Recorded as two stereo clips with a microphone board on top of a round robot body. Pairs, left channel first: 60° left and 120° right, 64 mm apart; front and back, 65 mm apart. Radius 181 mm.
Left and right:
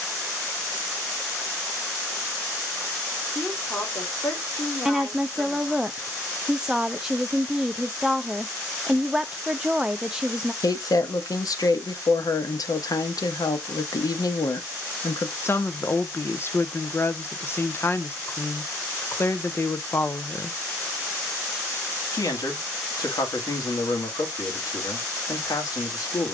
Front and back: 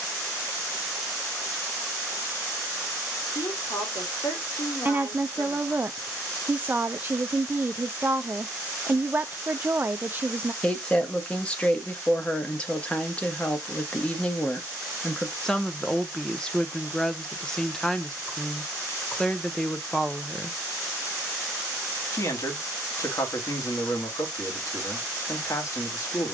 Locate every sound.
3.4 s a woman speaking: 5° right, 2.5 m
4.8 s a woman speaking: 175° left, 0.6 m
10.6 s a woman speaking: 70° left, 1.2 m
15.4 s a woman speaking: 75° left, 0.7 m
22.1 s a man speaking: 40° left, 1.9 m